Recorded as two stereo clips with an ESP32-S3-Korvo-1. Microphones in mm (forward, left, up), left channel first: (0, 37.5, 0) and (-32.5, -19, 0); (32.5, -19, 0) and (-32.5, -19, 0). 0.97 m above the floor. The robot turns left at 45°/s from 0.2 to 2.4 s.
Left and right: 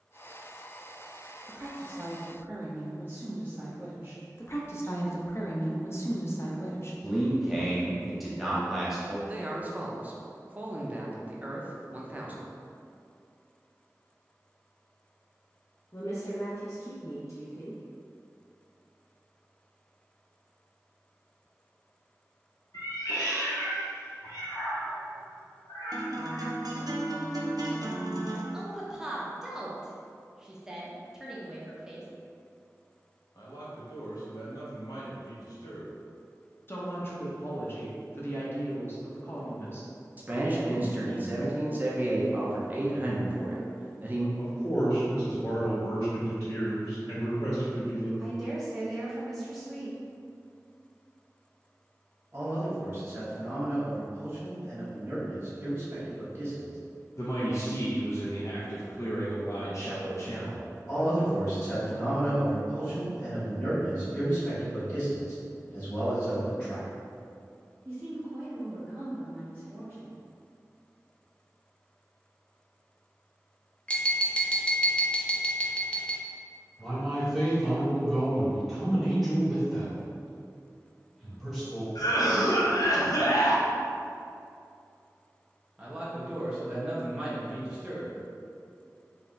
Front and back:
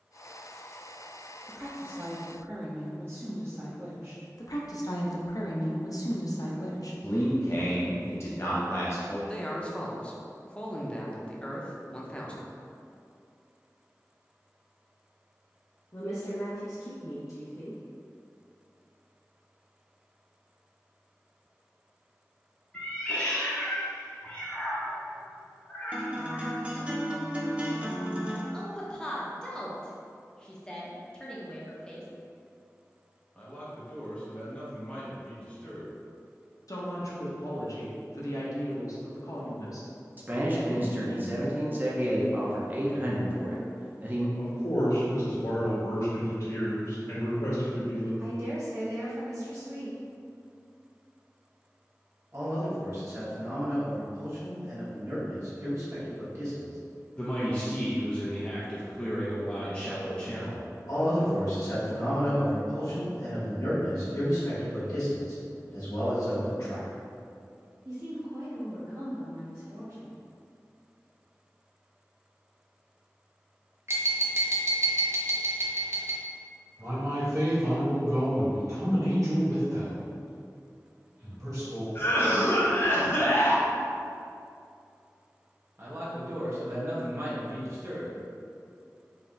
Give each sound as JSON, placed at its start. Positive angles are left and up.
{"t": 1.5, "sound": "a woman speaking", "azimuth_deg": -120, "distance_m": 0.7}
{"t": 4.4, "sound": "a woman speaking", "azimuth_deg": 15, "distance_m": 0.6}
{"t": 7.0, "sound": "a man speaking", "azimuth_deg": -30, "distance_m": 1.1}
{"t": 9.3, "sound": "a man speaking", "azimuth_deg": -70, "distance_m": 0.6}
{"t": 15.9, "sound": "a woman speaking", "azimuth_deg": 30, "distance_m": 0.6}
{"t": 22.7, "sound": "a cat meowing", "azimuth_deg": 70, "distance_m": 1.0}
{"t": 25.9, "sound": "a guitar", "azimuth_deg": -110, "distance_m": 0.5}
{"t": 28.5, "sound": "a woman speaking", "azimuth_deg": -55, "distance_m": 0.7}
{"t": 33.4, "sound": "a man speaking", "azimuth_deg": 70, "distance_m": 1.1}
{"t": 36.7, "sound": "a woman speaking", "azimuth_deg": 15, "distance_m": 0.9}
{"t": 40.2, "sound": "a man speaking", "azimuth_deg": -155, "distance_m": 0.7}
{"t": 44.4, "sound": "a man speaking", "azimuth_deg": 25, "distance_m": 1.8}
{"t": 48.2, "sound": "a woman speaking", "azimuth_deg": 150, "distance_m": 1.6}
{"t": 52.3, "sound": "a man speaking", "azimuth_deg": -165, "distance_m": 1.3}
{"t": 57.2, "sound": "a man speaking", "azimuth_deg": 65, "distance_m": 0.5}
{"t": 60.9, "sound": "a man speaking", "azimuth_deg": 10, "distance_m": 1.6}
{"t": 67.8, "sound": "a woman speaking", "azimuth_deg": 180, "distance_m": 1.3}
{"t": 73.9, "sound": "tapping", "azimuth_deg": 135, "distance_m": 0.6}
{"t": 76.8, "sound": "a man speaking", "azimuth_deg": 155, "distance_m": 1.8}
{"t": 82.0, "sound": "a cough", "azimuth_deg": 50, "distance_m": 0.7}
{"t": 85.8, "sound": "a man speaking", "azimuth_deg": 170, "distance_m": 0.9}